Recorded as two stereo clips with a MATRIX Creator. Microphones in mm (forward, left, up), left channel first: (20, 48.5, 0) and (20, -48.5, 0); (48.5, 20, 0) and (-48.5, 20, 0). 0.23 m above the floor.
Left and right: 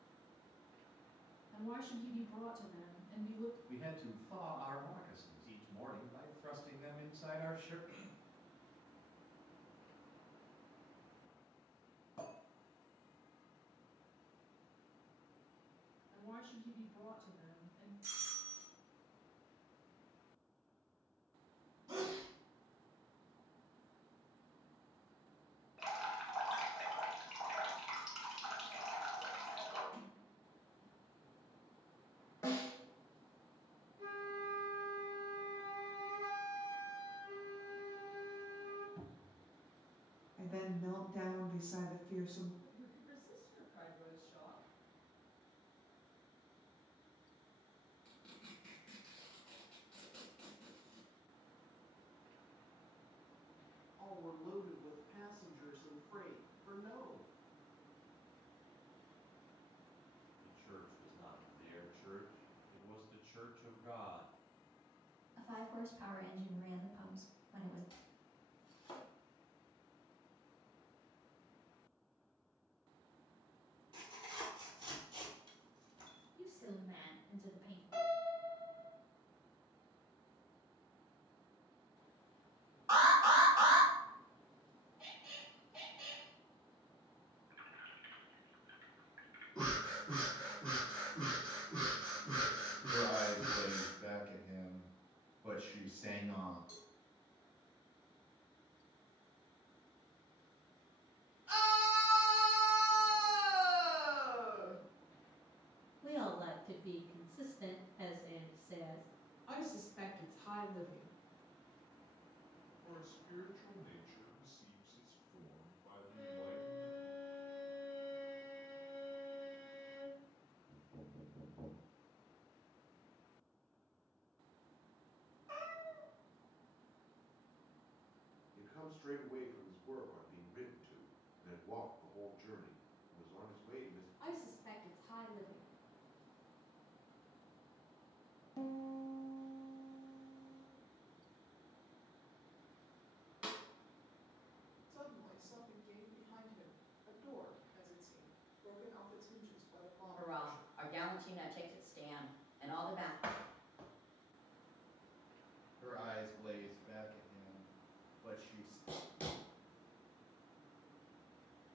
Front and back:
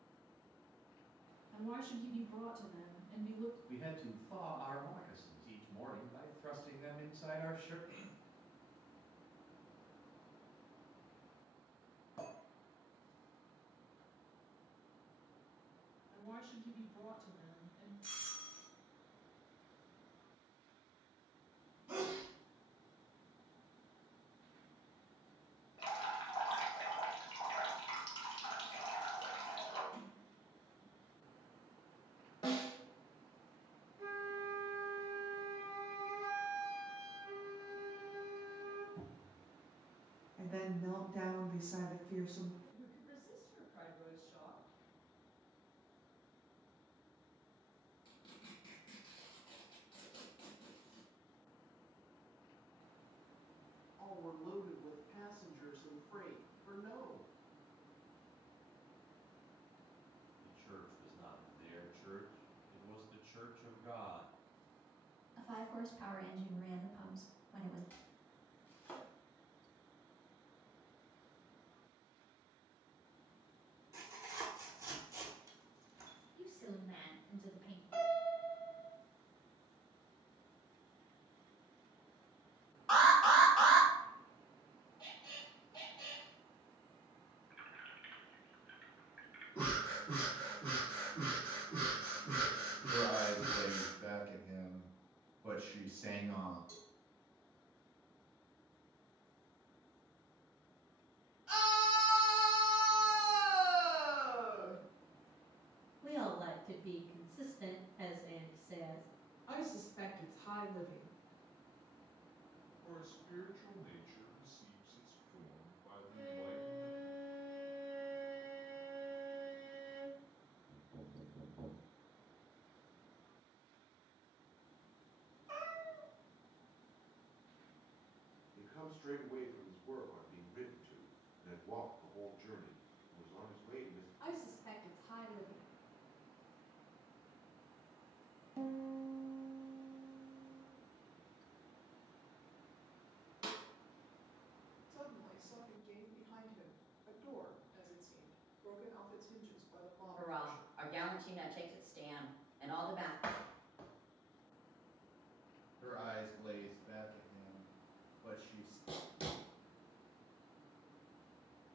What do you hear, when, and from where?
1.5 s a woman speaking: 70° left, 1.6 m
3.7 s a man speaking: 45° right, 1.1 m
7.9 s throat clearing: 15° right, 1.3 m
12.2 s a clink: 45° left, 1.7 m
16.1 s a woman speaking: 90° left, 0.9 m
18.0 s a doorbell: 60° right, 1.7 m
21.9 s a sneeze: 115° right, 1.7 m
25.8 s dripping: 5° right, 0.8 m
29.9 s a sliding door: 40° right, 1.5 m
32.4 s a snare drum: 30° left, 0.7 m
34.0 s a flute: 130° right, 0.6 m
39.0 s a cupboard door: 15° right, 0.7 m
40.4 s a woman speaking: 45° left, 0.9 m
42.6 s a woman speaking: 25° left, 1.8 m
48.0 s tearing paper: 10° left, 1.4 m
54.0 s a woman speaking: 60° right, 1.2 m
60.4 s a man speaking: 140° right, 1.4 m
65.4 s a woman speaking: 75° right, 1.0 m
67.9 s chopping: 65° left, 0.7 m
73.9 s tearing paper: 120° right, 0.9 m
76.3 s a woman speaking: 70° right, 1.2 m
77.9 s a piano: 55° left, 1.9 m
82.9 s an alarm: 85° right, 1.2 m
85.0 s a squeak: 10° right, 1.3 m
87.5 s keys jangling: 100° right, 0.7 m
89.5 s breathing: 20° left, 1.7 m
92.9 s a man speaking: 150° right, 1.0 m
96.7 s a cowbell: 130° right, 0.7 m
101.5 s a scream: 120° right, 1.5 m
106.0 s a woman speaking: 110° right, 1.8 m
109.5 s a woman speaking: 5° left, 1.8 m
112.8 s a man speaking: 55° left, 1.3 m
116.1 s a violin: 15° right, 1.6 m
120.7 s knocking: 115° right, 1.2 m
125.5 s a cat meowing: 135° right, 0.7 m
128.6 s a man speaking: 30° left, 1.4 m
134.2 s a woman speaking: 40° left, 1.8 m
138.6 s a piano: 125° left, 0.5 m
143.4 s a snare drum: 165° right, 0.9 m
144.9 s a woman speaking: 105° right, 1.3 m
150.2 s a woman speaking: 125° left, 1.0 m
153.2 s a door slam: 45° right, 0.7 m
155.8 s a man speaking: 10° left, 1.4 m
158.9 s writing: 15° left, 1.1 m